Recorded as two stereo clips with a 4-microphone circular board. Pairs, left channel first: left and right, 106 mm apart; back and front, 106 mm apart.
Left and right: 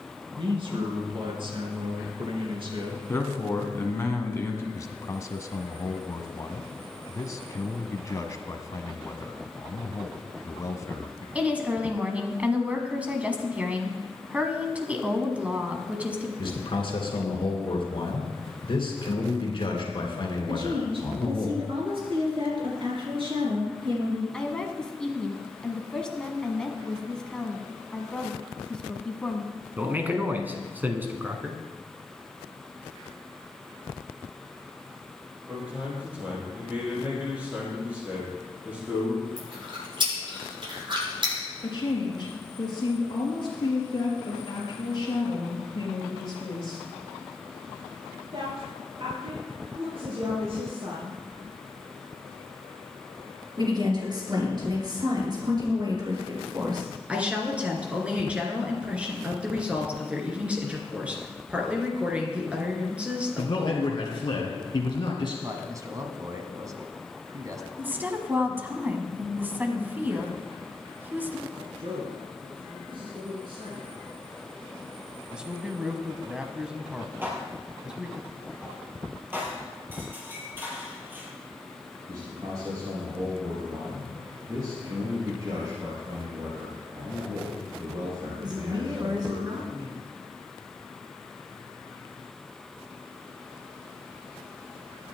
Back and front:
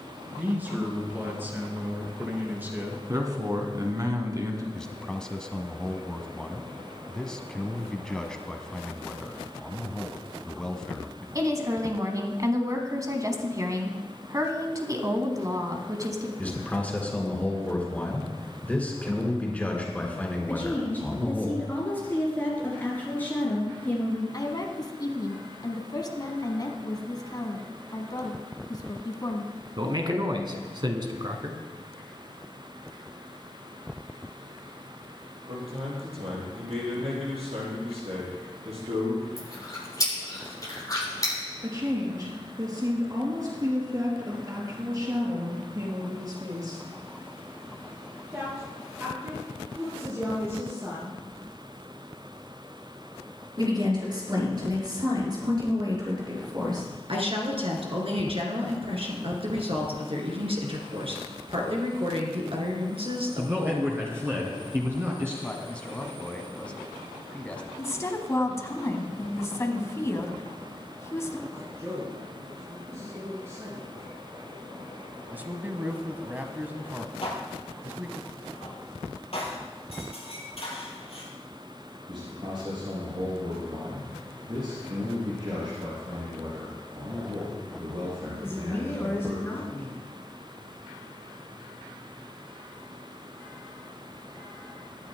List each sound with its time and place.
0.4 s a man speaking: 70° right, 3 m
3.1 s a man speaking: 35° left, 1.7 m
4.7 s a man speaking: 100° left, 1.1 m
11.3 s a woman speaking: 25° right, 1.5 m
16.4 s a man speaking: 105° left, 3 m
20.5 s a woman speaking: 110° right, 4 m
24.3 s a woman speaking: 170° left, 1.5 m
29.8 s a man speaking: 25° right, 1.6 m
35.5 s a man speaking: 15° right, 6 m
39.4 s chewing: 125° right, 7 m
41.6 s a woman speaking: 50° left, 4 m
48.3 s a woman speaking: 65° right, 3.5 m
53.6 s a woman speaking: 45° right, 4.5 m
57.1 s a woman speaking: 15° right, 2.5 m
63.4 s a man speaking: 60° left, 2 m
65.4 s a man speaking: 110° right, 1.5 m
67.8 s a woman speaking: 145° right, 1.4 m
71.5 s a man speaking: 60° right, 3 m
75.3 s a man speaking: 30° right, 1.0 m
77.2 s dishes clattering: 160° right, 3.5 m
82.1 s a man speaking: 35° right, 5.5 m
88.4 s a man speaking: 120° right, 2.5 m